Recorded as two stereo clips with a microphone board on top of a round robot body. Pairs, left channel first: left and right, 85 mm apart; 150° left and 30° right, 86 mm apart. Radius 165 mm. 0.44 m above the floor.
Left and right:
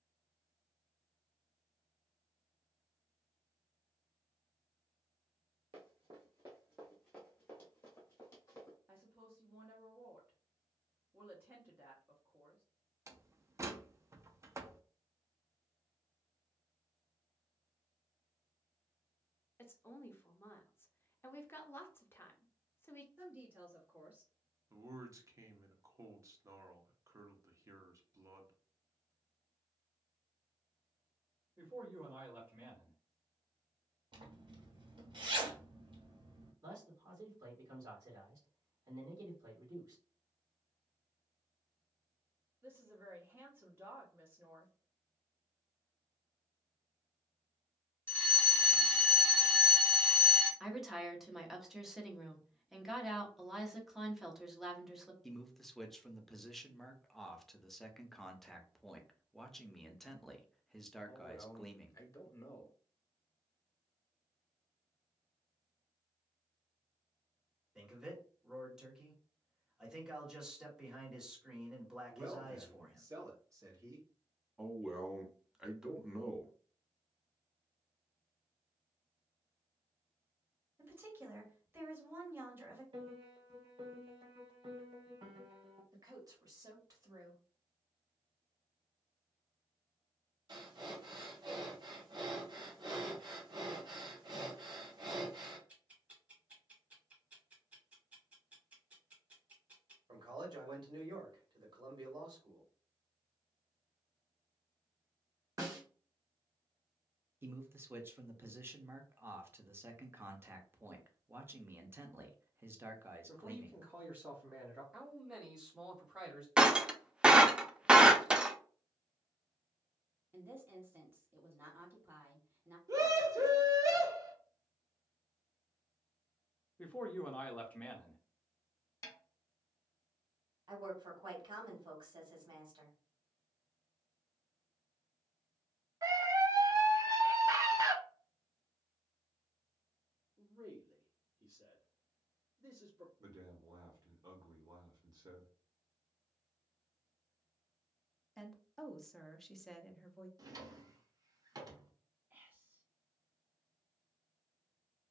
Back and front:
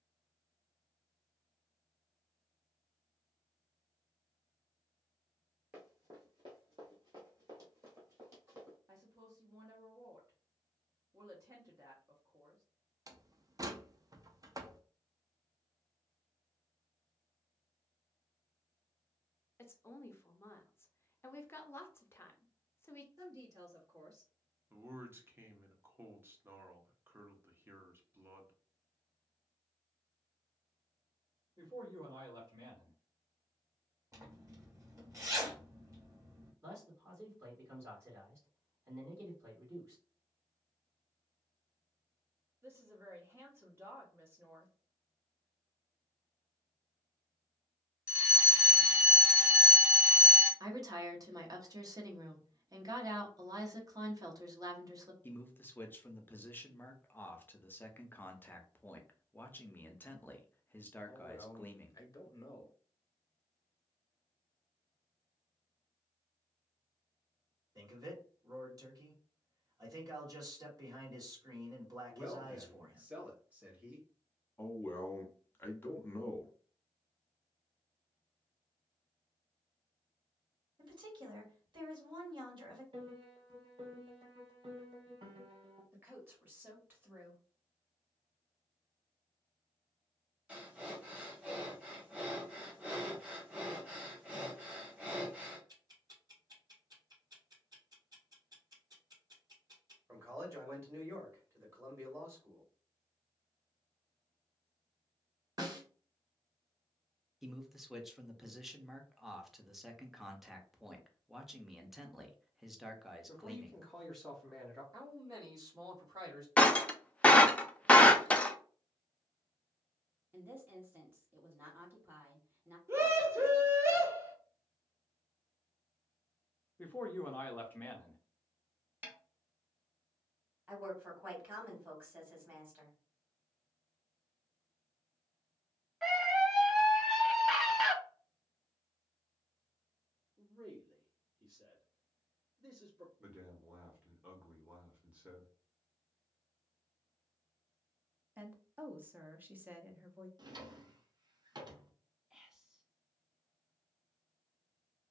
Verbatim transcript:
I suppose you want a reward. We'll attend to that, of course. It's only four miles, and we've got lots of time, so we... Some details, of course. The words came in a cold snarl that curdled the hearer's blood. Before you and I left Manton... Thus, the positive plate becomes oxidized, and the negative plate reduced. This is a very handsome dog, Miss North. I retired to my upstairs sitting room and got out Eliza Kleinfelter's lavender slip. He moved the switch from the position marked off to the second contact point, watching me intently, his dark oh, eyes well, gleaming. I don't know. Think of it? Roared Turkey. I think I'll just step behind his screen and black well, his eyes then, for him. Sell it, said he. Oh, well, I don't know. In particular, there is one yonder of a... The coats were soaked through. From college, I went to New York, to the Columbia Law School. He moved the switch from the position marked off to the second contact point, watching me intently, his dark eyes Before gleaming. Before you can call yourself a manager, how many small proprietors... In this instance, it was not occupied, not... Before you and I left Manton... I work for quite common folks, says his master. Really, he said. This is... Madame laughed an ugly laugh and said... And, oh, sir, she said in her voice...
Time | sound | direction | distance
5.7 | running footsteps | 105° right | 0.6 m
8.9 | a woman speaking | 40° right | 1.1 m
13.1 | a door slam | 50° right | 0.6 m
19.6 | a woman speaking | 120° left | 0.8 m
23.2 | a woman speaking | 30° right | 1.4 m
24.7 | a man speaking | 75° right | 0.9 m
31.6 | a man speaking | 30° right | 1.8 m
34.1 | a zipper | 85° right | 1.4 m
36.6 | a man speaking | 70° right | 1.7 m
42.6 | a woman speaking | 60° right | 1.3 m
48.1 | a fire alarm | 25° left | 1.9 m
50.6 | a woman speaking | 5° right | 1.0 m
55.2 | a man speaking | 170° left | 0.7 m
61.1 | a man speaking | 120° left | 0.9 m
67.8 | a man speaking | 10° right | 1.5 m
72.1 | a man speaking | 95° right | 1.5 m
74.6 | a man speaking | 165° right | 1.0 m
80.8 | a woman speaking | 30° right | 1.6 m
82.9 | a piano | 60° right | 0.6 m
85.9 | a woman speaking | 90° right | 1.6 m
90.5 | breathing | 105° right | 1.1 m
95.7 | ticking | 25° right | 2.0 m
100.1 | a man speaking | 85° right | 1.6 m
105.6 | a snare drum | 55° right | 1.3 m
107.4 | a man speaking | 115° right | 0.8 m
113.3 | a man speaking | 125° right | 1.4 m
114.9 | a man speaking | 10° right | 1.7 m
116.6 | breaking glass | 155° right | 0.6 m
120.3 | a woman speaking | 65° right | 1.2 m
122.9 | a scream | 75° right | 1.0 m
126.8 | a man speaking | 130° left | 0.8 m
129.0 | a snare drum | 40° left | 0.8 m
130.7 | a woman speaking | 95° right | 1.6 m
136.0 | a scream | 120° right | 1.0 m
140.4 | a man speaking | 55° right | 1.6 m
143.2 | a man speaking | 100° right | 0.9 m
148.4 | a woman speaking | 5° left | 0.7 m
150.4 | a drawer | 55° right | 0.7 m
152.3 | whispering | 105° right | 0.7 m